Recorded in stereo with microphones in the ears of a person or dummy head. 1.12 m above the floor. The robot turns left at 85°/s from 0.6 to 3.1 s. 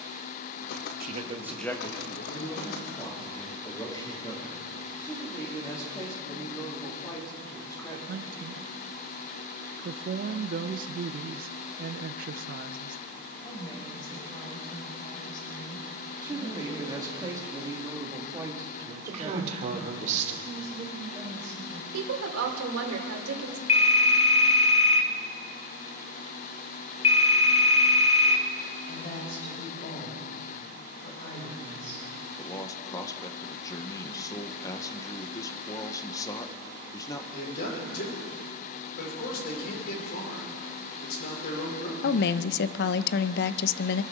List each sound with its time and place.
1.0 s a man speaking: 130° right, 1.2 m; by 2.2 s 125° left, 1.2 m
2.3 s a man speaking: 90° left, 6 m; by 4.7 s 25° left, 6 m
5.0 s a man speaking: 15° left (ahead or behind), 2.5 m
8.1 s a woman speaking: 45° right (ahead or behind), 0.6 m
13.4 s a woman speaking: 35° left (ahead or behind), 6 m
16.2 s a man speaking: 20° right (ahead or behind), 1.9 m
19.1 s a woman speaking: 40° right (ahead or behind), 2.5 m
20.4 s a woman speaking: 25° right (ahead or behind), 4.5 m
21.9 s a woman speaking: 85° right, 3 m
23.7 s a phone ringing: 30° left (ahead or behind), 1.1 m
28.9 s a woman speaking: 45° left (ahead or behind), 6 m
32.4 s a man speaking: 20° left (ahead or behind), 1.1 m
37.3 s a man speaking: 60° left (ahead or behind), 4.5 m
42.0 s a woman speaking: 60° left (ahead or behind), 0.5 m